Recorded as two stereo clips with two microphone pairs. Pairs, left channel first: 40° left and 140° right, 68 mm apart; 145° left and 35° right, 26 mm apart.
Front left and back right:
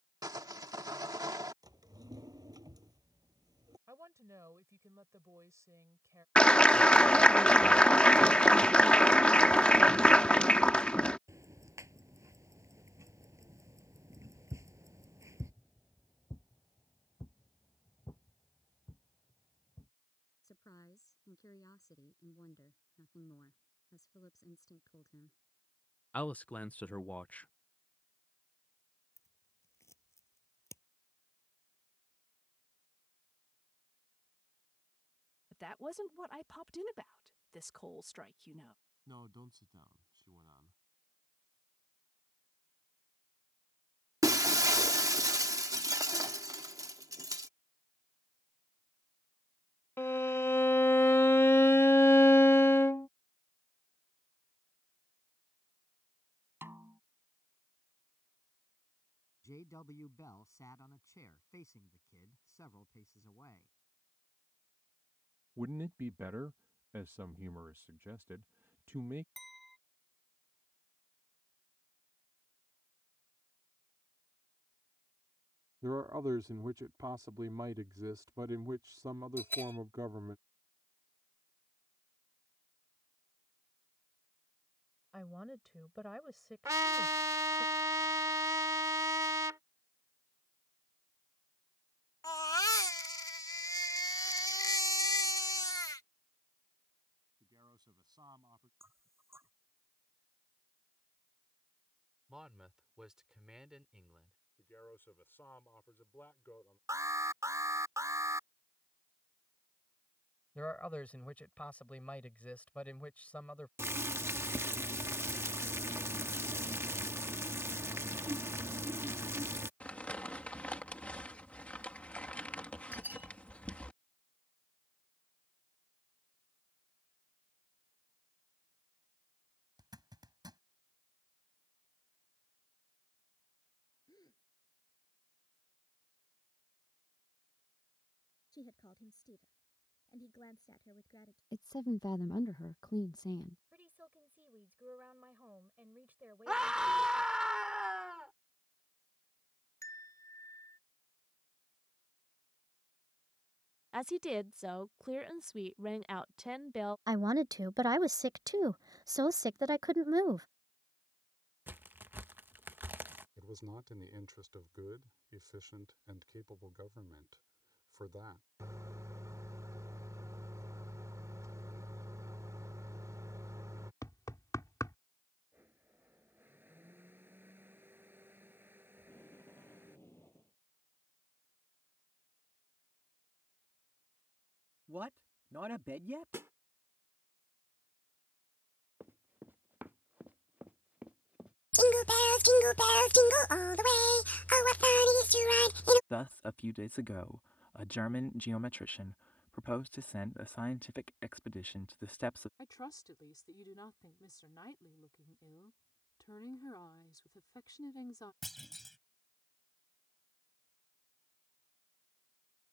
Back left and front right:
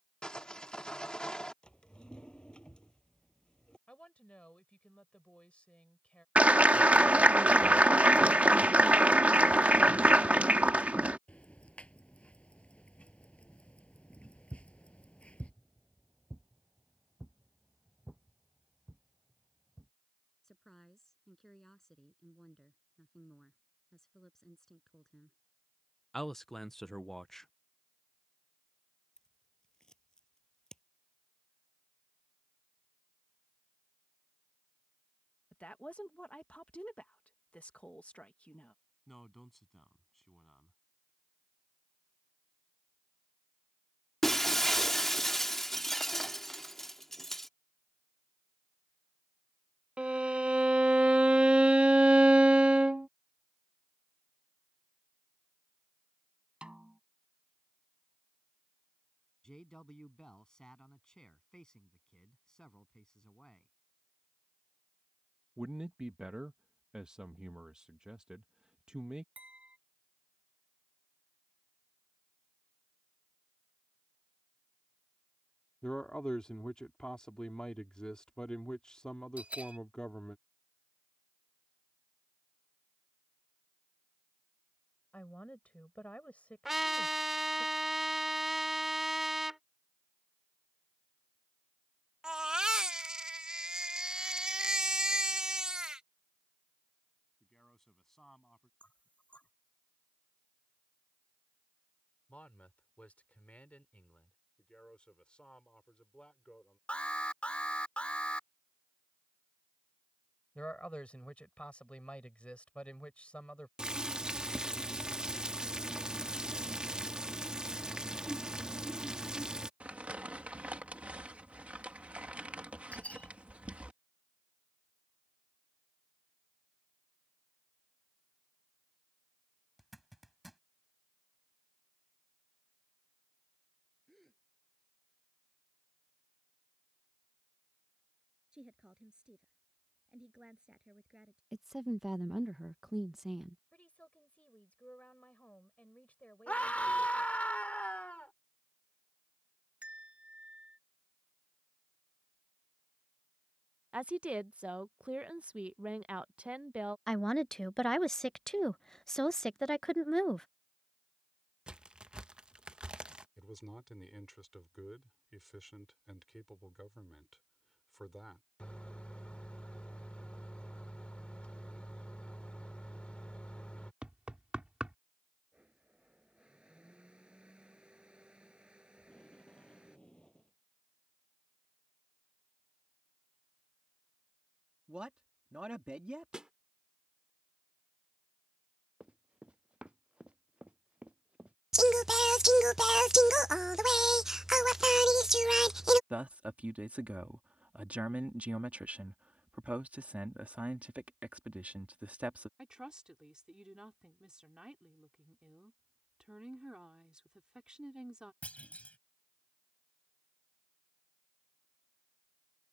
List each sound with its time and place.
0.2 s sawing: 160° right
1.6 s a drawer: 165° right
3.9 s a woman speaking: 175° left
6.3 s a clap: 35° right
11.3 s ticking: 175° left
14.5 s footsteps: 135° right; by 19.9 s 15° left
20.4 s a woman speaking: 75° left
26.1 s a man speaking: 75° left
29.2 s scissors: 85° left
35.5 s a woman speaking: 130° left
39.1 s a man speaking: 135° right
44.2 s breaking glass: 140° right
50.0 s a violin: 10° right
56.6 s a snare drum: 85° right
59.4 s a man speaking: 85° left
65.6 s a man speaking: 85° right
69.4 s a clink: 45° right
75.8 s a man speaking: 160° right
79.4 s a bell: 15° right
85.1 s a woman speaking: 130° left
86.7 s a trumpet: 110° right
92.2 s a baby crying: 20° left
97.4 s a man speaking: 140° right
98.8 s knocking: 170° left
102.3 s a man speaking: 140° left
104.6 s a man speaking: 100° left
106.9 s an alarm: straight behind
110.5 s a man speaking: 110° left
113.8 s boiling: 90° right
119.8 s crumpling: 30° right
122.9 s a bell: 160° left
129.8 s a zipper: 125° right
134.1 s a gasp: 65° left
138.5 s a woman speaking: 20° left
141.5 s a woman speaking: 35° left
143.7 s a woman speaking: 155° left
146.5 s a scream: 140° left
149.8 s a bell: straight ahead
153.9 s a woman speaking: 60° right
157.1 s a woman speaking: 145° right
161.7 s a crack: 80° right
163.4 s a man speaking: 125° right
168.6 s a microwave: straight behind
174.0 s knocking: 5° left
175.5 s a blender: 80° right
179.0 s tape being pulled: 95° left
184.9 s a man speaking: 80° right
186.3 s a snare drum: 90° right
189.0 s running footsteps: 80° right; by 191.6 s 65° right
191.7 s singing: straight ahead
196.1 s a man speaking: 25° right
202.6 s a woman speaking: 20° left
208.4 s a clunk: 130° left